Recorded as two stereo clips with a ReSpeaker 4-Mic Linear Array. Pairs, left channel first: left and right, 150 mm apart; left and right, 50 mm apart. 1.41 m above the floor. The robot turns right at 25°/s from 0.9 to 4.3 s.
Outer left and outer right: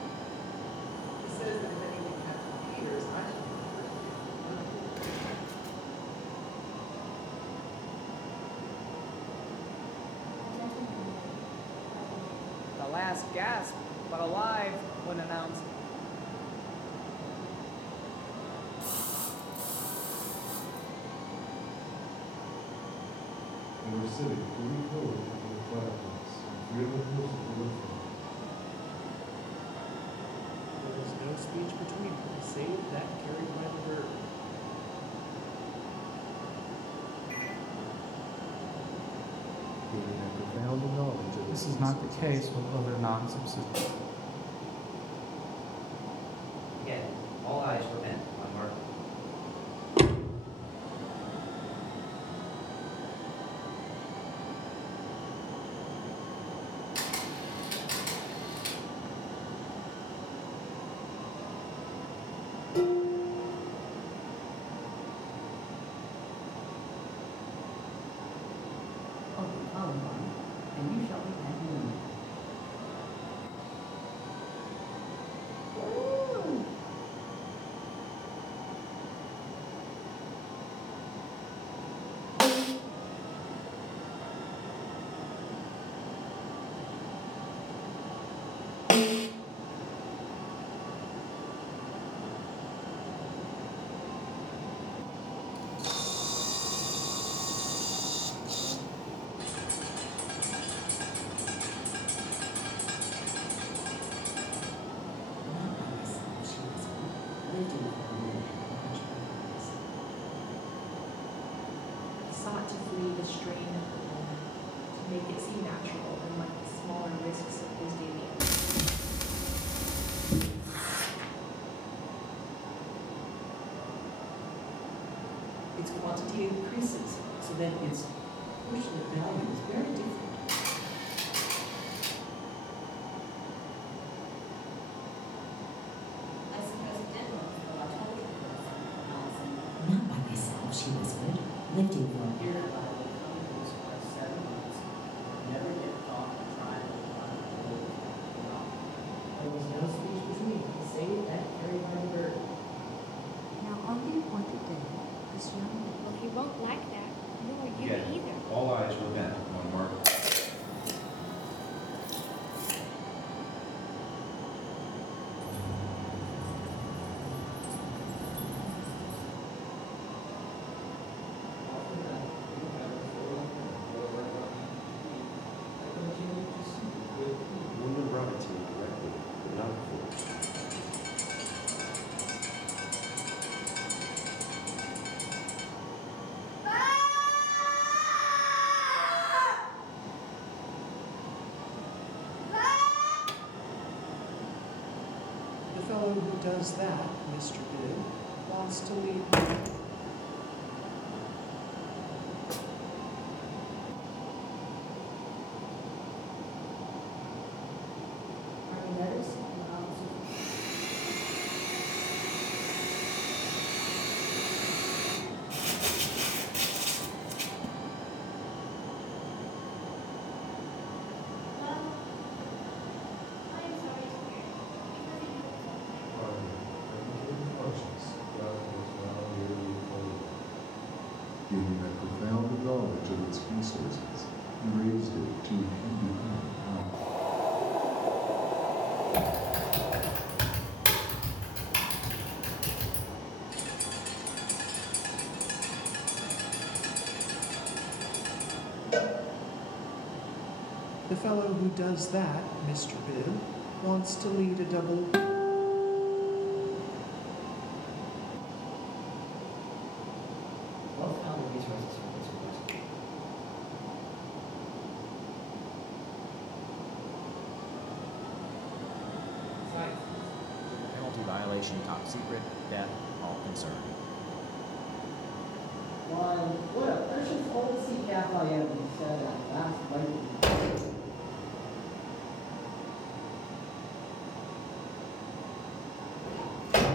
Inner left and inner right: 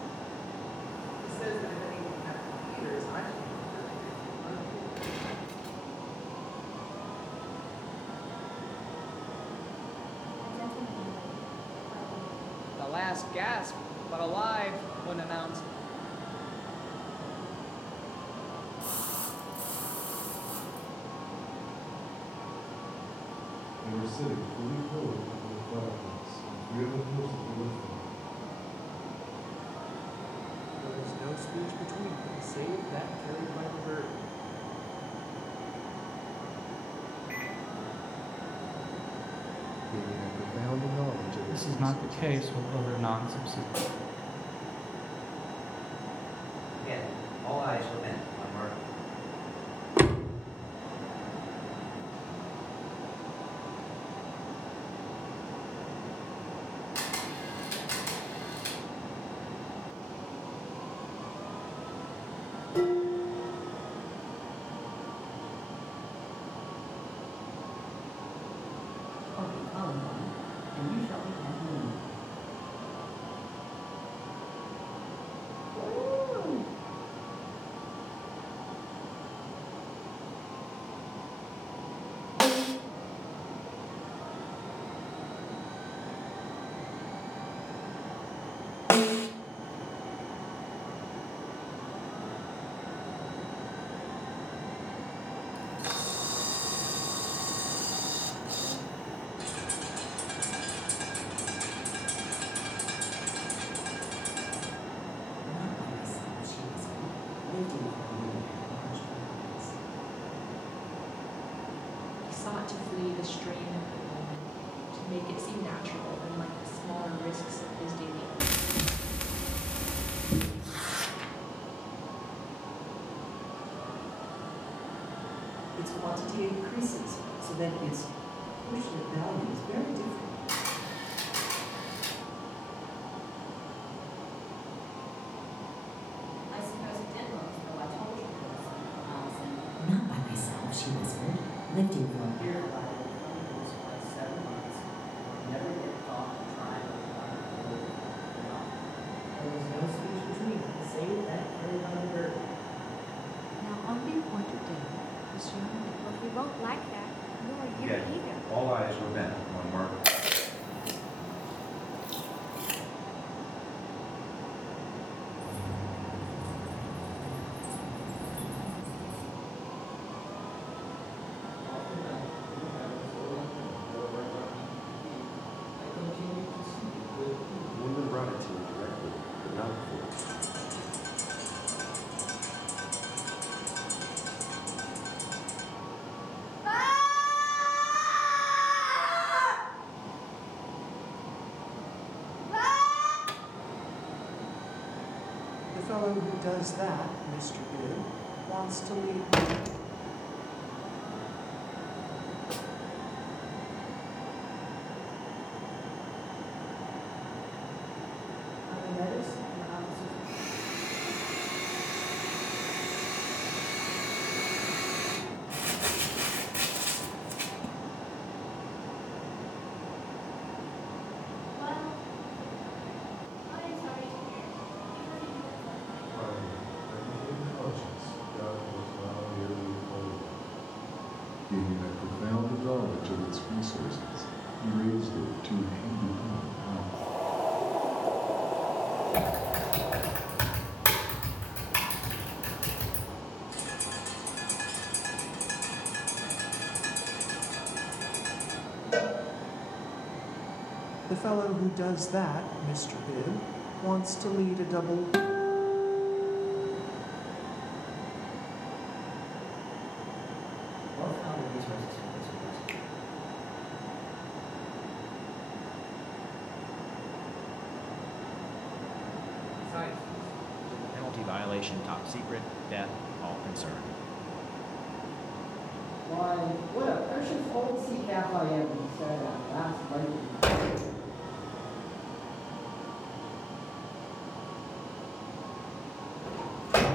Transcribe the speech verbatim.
says that they didn't have computers. I The last gasp, but alive, when announced. They were sitting fully clothed under the fireplace, and three of the horses were with them. There was no speech between them, save that carried by the bird. Gaining a profound knowledge of this is not the case with other non-subsistence. Again, all eyes were bent on Mark. And you shall be at noon. Woo! He sought to flee the strain of the moment, to make it seem natural and like the smaller risks of his daily life. Its quantity increases, so that its proportionate value is very different. Not by myself, she whispered, lifting from here by the hundreds for seven months. Never did talk and try to find the whole. There was no speech between them, save that carried on the bird. Now on the appointed day, this young man. Well, we won't like that, nor you either. All eyes were bent on Margaret. The fellow who does that, Mister Good, wants to leave. Gaining a profound knowledge of its resources, he raised it to eighty pounds. The fellow who does that, Mister Bill, wants to lead a double... Penalty violation, top secret, death, all concerned. Why, what a precious old sea calf I am, he said at last lightning.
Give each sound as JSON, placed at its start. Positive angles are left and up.
{"t": 1.2, "sound": "a woman speaking", "azimuth_deg": 15, "distance_m": 3.5}
{"t": 5.0, "sound": "a gunshot", "side_deg": 20, "distance_m": 1.2}
{"t": 10.4, "sound": "a woman speaking", "side_deg": -55, "distance_m": 1.5}
{"t": 12.7, "sound": "a woman speaking", "side_deg": 15, "distance_m": 0.6}
{"t": 18.8, "sound": "a splash", "side_deg": 40, "distance_m": 1.6}
{"t": 23.8, "sound": "a man speaking", "side_deg": 0, "distance_m": 1.9}
{"t": 30.8, "sound": "a man speaking", "side_deg": -70, "distance_m": 0.9}
{"t": 37.3, "sound": "a microwave", "side_deg": -35, "distance_m": 1.7}
{"t": 39.9, "sound": "a man speaking", "side_deg": -20, "distance_m": 0.7}
{"t": 41.5, "sound": "a man speaking", "side_deg": -20, "distance_m": 0.8}
{"t": 43.7, "sound": "a snare drum", "side_deg": 55, "distance_m": 3.0}
{"t": 46.8, "sound": "a man speaking", "side_deg": 65, "distance_m": 3.0}
{"t": 50.0, "sound": "a door slam", "side_deg": -45, "distance_m": 0.7}
{"t": 57.0, "sound": "a camera shutter", "side_deg": 70, "distance_m": 1.9}
{"t": 62.7, "sound": "dishes clattering", "side_deg": 75, "distance_m": 2.5}
{"t": 69.4, "sound": "a man speaking", "side_deg": -10, "distance_m": 1.7}
{"t": 75.8, "sound": "a cat meowing", "side_deg": 20, "distance_m": 1.1}
{"t": 82.4, "sound": "a snare drum", "side_deg": 0, "distance_m": 0.9}
{"t": 88.9, "sound": "a snare drum", "side_deg": 55, "distance_m": 0.5}
{"t": 95.5, "sound": "a camera shutter", "side_deg": -40, "distance_m": 0.7}
{"t": 99.4, "sound": "a bird", "side_deg": -10, "distance_m": 1.5}
{"t": 105.5, "sound": "a woman speaking", "side_deg": 80, "distance_m": 2.5}
{"t": 112.2, "sound": "a woman speaking", "side_deg": 15, "distance_m": 2.0}
{"t": 118.4, "sound": "a thud", "side_deg": 25, "distance_m": 0.9}
{"t": 120.6, "sound": "tearing paper", "side_deg": -15, "distance_m": 0.9}
{"t": 125.8, "sound": "a man speaking", "side_deg": -70, "distance_m": 1.9}
{"t": 130.5, "sound": "a camera shutter", "side_deg": 75, "distance_m": 4.0}
{"t": 136.5, "sound": "a woman speaking", "side_deg": 65, "distance_m": 3.5}
{"t": 139.8, "sound": "a woman speaking", "side_deg": 40, "distance_m": 1.9}
{"t": 142.4, "sound": "a man speaking", "side_deg": 65, "distance_m": 4.0}
{"t": 149.3, "sound": "a man speaking", "side_deg": 70, "distance_m": 3.5}
{"t": 153.6, "sound": "a woman speaking", "side_deg": -20, "distance_m": 0.9}
{"t": 156.0, "sound": "a woman speaking", "side_deg": 50, "distance_m": 0.6}
{"t": 157.8, "sound": "a man speaking", "side_deg": 60, "distance_m": 3.5}
{"t": 160.0, "sound": "chewing", "side_deg": -25, "distance_m": 1.1}
{"t": 165.4, "sound": "keys jangling", "side_deg": -60, "distance_m": 1.4}
{"t": 171.7, "sound": "a man speaking", "side_deg": 70, "distance_m": 2.0}
{"t": 177.7, "sound": "a man speaking", "side_deg": 50, "distance_m": 0.9}
{"t": 180.1, "sound": "a bird", "side_deg": 75, "distance_m": 0.8}
{"t": 186.7, "sound": "a shout", "side_deg": 70, "distance_m": 1.1}
{"t": 193.3, "sound": "a microwave", "side_deg": -50, "distance_m": 0.6}
{"t": 195.8, "sound": "a woman speaking", "side_deg": -70, "distance_m": 0.9}
{"t": 199.3, "sound": "a door slam", "side_deg": 15, "distance_m": 0.6}
{"t": 202.5, "sound": "a snare drum", "side_deg": 25, "distance_m": 0.7}
{"t": 208.7, "sound": "a woman speaking", "side_deg": -80, "distance_m": 1.3}
{"t": 210.2, "sound": "a blender", "side_deg": 70, "distance_m": 2.5}
{"t": 215.5, "sound": "crumpling", "side_deg": -50, "distance_m": 1.0}
{"t": 221.5, "sound": "a woman speaking", "side_deg": 90, "distance_m": 4.5}
{"t": 226.1, "sound": "a man speaking", "side_deg": 90, "distance_m": 4.0}
{"t": 231.5, "sound": "a man speaking", "side_deg": -20, "distance_m": 1.4}
{"t": 236.9, "sound": "boiling", "side_deg": 5, "distance_m": 2.0}
{"t": 239.1, "sound": "typing on a keyboard", "side_deg": 70, "distance_m": 3.0}
{"t": 243.5, "sound": "a bird", "side_deg": 75, "distance_m": 1.0}
{"t": 248.9, "sound": "a cowbell", "side_deg": 65, "distance_m": 3.0}
{"t": 251.1, "sound": "a woman speaking", "side_deg": 70, "distance_m": 0.8}
{"t": 255.1, "sound": "a guitar", "side_deg": -10, "distance_m": 0.8}
{"t": 261.0, "sound": "a man speaking", "side_deg": -55, "distance_m": 1.6}
{"t": 262.7, "sound": "a finger snap", "side_deg": -35, "distance_m": 0.8}
{"t": 269.6, "sound": "a man speaking", "side_deg": -50, "distance_m": 1.1}
{"t": 270.9, "sound": "a man speaking", "side_deg": -25, "distance_m": 0.5}
{"t": 276.1, "sound": "a man speaking", "side_deg": 70, "distance_m": 1.5}
{"t": 280.4, "sound": "a door slam", "side_deg": 65, "distance_m": 3.5}